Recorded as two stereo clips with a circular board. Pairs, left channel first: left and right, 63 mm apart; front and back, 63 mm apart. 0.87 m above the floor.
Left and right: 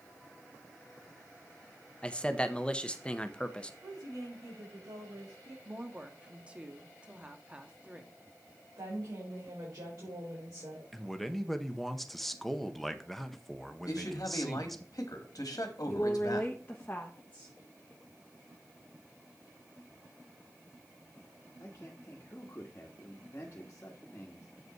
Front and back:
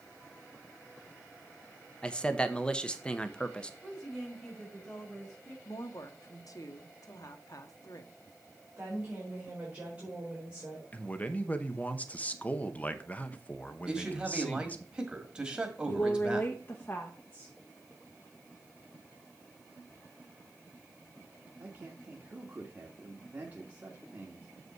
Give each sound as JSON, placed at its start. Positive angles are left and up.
{"t": 2.0, "sound": "a man speaking", "azimuth_deg": 45, "distance_m": 0.8}
{"t": 3.8, "sound": "a woman speaking", "azimuth_deg": -85, "distance_m": 5.5}
{"t": 5.7, "sound": "a woman speaking", "azimuth_deg": -20, "distance_m": 1.3}
{"t": 8.8, "sound": "a woman speaking", "azimuth_deg": -110, "distance_m": 4.0}
{"t": 10.9, "sound": "a man speaking", "azimuth_deg": 5, "distance_m": 0.8}
{"t": 13.8, "sound": "a man speaking", "azimuth_deg": 110, "distance_m": 1.4}
{"t": 15.9, "sound": "a woman speaking", "azimuth_deg": 40, "distance_m": 1.0}
{"t": 21.6, "sound": "a man speaking", "azimuth_deg": 135, "distance_m": 1.5}